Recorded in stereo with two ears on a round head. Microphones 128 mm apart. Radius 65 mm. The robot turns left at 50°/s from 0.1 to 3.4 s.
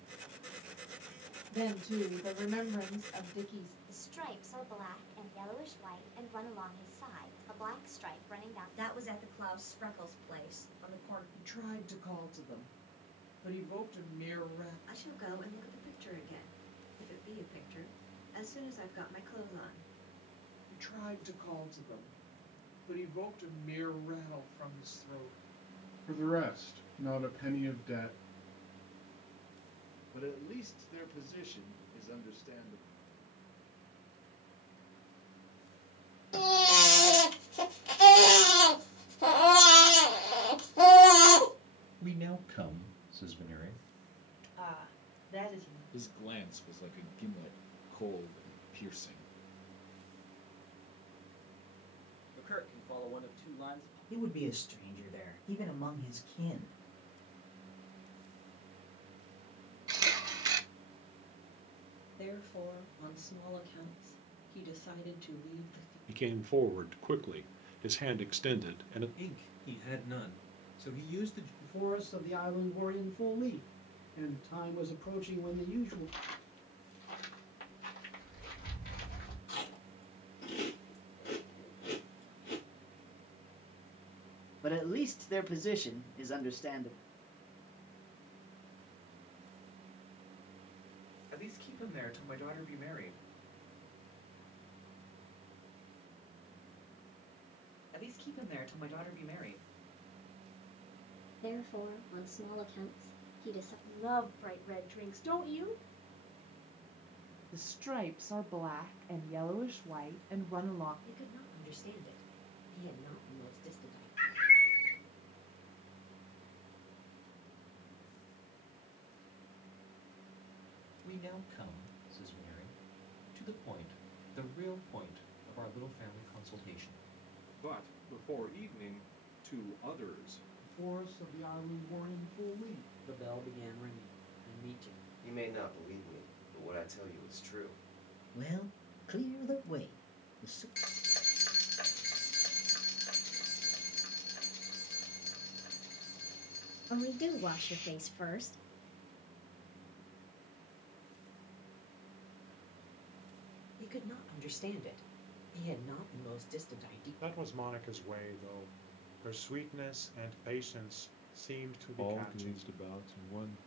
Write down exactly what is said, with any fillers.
Then, too, the remembrance of Dickie's. The stripes are black and yellowish white and run along his side. A black stripe running down. That was at the Klaus Spreckels place on the corner. He tried to call to them, but evoked a mere wreck. I shall go and look at the picture again, if it be a picture, as soon as I've got my clothes on. He tried to call to them, but evoked a mere rattle from his throat. For the rest, not a penny of debt. But at least their position is understandable. We now come, says Veneering. Ah, that is... His glance was like a gimlet, cold and piercing. McCurk can follow one of two lines. He would be a stranger there, even among his kin. Therefore, on small accounts, he decided to leave the... He came forward quickly, his hand extended, and... Ink he had none, so he used the... The forests of the island were in full leaf, and time was approaching when the usual... But at least their position is understandable. At least keep him there till my daughter be married. At least keep him there till my daughter be married. Therefore, on small accounts, he decided... Love bright red drinks, don't you? The stripes are black and yellowish white and run along... He could not understand it. He had not the most distant idea. We now come, says Mary, to the point, the real point of our little family consultation. But before evening, two others. The forests of the island were in full leaf. The bell began ringing, and meeting. You may not believe me, but what I tell you is true. Well, clear the way. The Only do wash your face first. He could not understand it. He had not the most distant idea. That was Monica's way, though. Her sweetness and patience seemed to be all catching. All gazed about in one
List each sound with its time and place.
1.5 s a woman speaking: 130° right, 1.4 m; by 3.7 s 135° left, 1.4 m
3.9 s a woman speaking: centre (ahead or behind), 1.3 m
8.8 s a woman speaking: 85° left, 3.5 m
11.3 s a woman speaking: 85° left, 1.4 m
14.9 s a woman speaking: 85° left, 3 m
20.7 s a woman speaking: 75° left (ahead or behind), 2.5 m
26.1 s a man speaking: 15° left (ahead or behind), 1.3 m
30.1 s a man speaking: 45° left (ahead or behind), 1.2 m
36.3 s a baby crying: 65° left (ahead or behind), 1.4 m
42.0 s a man speaking: 60° right (ahead or behind), 0.8 m
44.6 s a woman speaking: 50° left (ahead or behind), 2 m
45.9 s a man speaking: 55° left (ahead or behind), 0.7 m
52.4 s a man speaking: 75° left (ahead or behind), 1.4 m
54.1 s a man speaking: 40° left (ahead or behind), 1.7 m
59.9 s a camera shutter: 25° right (ahead or behind), 0.5 m
62.2 s a woman speaking: 60° left (ahead or behind), 2.0 m
66.1 s a man speaking: 55° right (ahead or behind), 0.5 m
69.2 s a man speaking: 80° left, 1.1 m
71.6 s a man speaking: 85° left, 1.5 m
75.0 s footsteps: 25° left (ahead or behind), 1.3 m; by 79.4 s 70° left (ahead or behind), 3 m
79.5 s chewing: 85° left, 2 m
84.6 s a man speaking: 10° left (ahead or behind), 0.8 m
91.3 s a man speaking: 80° left, 2.5 m
97.9 s a man speaking: 40° left (ahead or behind), 1.8 m
101.4 s a woman speaking: 75° left (ahead or behind), 2 m
103.8 s a woman speaking: 70° left (ahead or behind), 1.6 m
107.5 s a woman speaking: 10° right (ahead or behind), 0.5 m
111.0 s a woman speaking: 70° left (ahead or behind), 1.6 m
114.2 s a bird: 50° left (ahead or behind), 1.9 m
121.0 s a man speaking: 75° left (ahead or behind), 3 m
127.6 s a man speaking: 65° left (ahead or behind), 1.8 m
130.6 s a man speaking: 55° left (ahead or behind), 0.8 m
133.1 s a man speaking: 5° left (ahead or behind), 1.0 m
135.2 s a man speaking: 55° left (ahead or behind), 2 m
138.3 s a man speaking: 55° left (ahead or behind), 0.9 m
140.8 s keys jangling: 75° left (ahead or behind), 1.0 m
146.9 s a woman speaking: 55° left (ahead or behind), 0.7 m
153.8 s a woman speaking: 70° left (ahead or behind), 1.8 m
157.2 s a man speaking: 45° right (ahead or behind), 0.7 m
162.0 s a man speaking: 40° left (ahead or behind), 0.5 m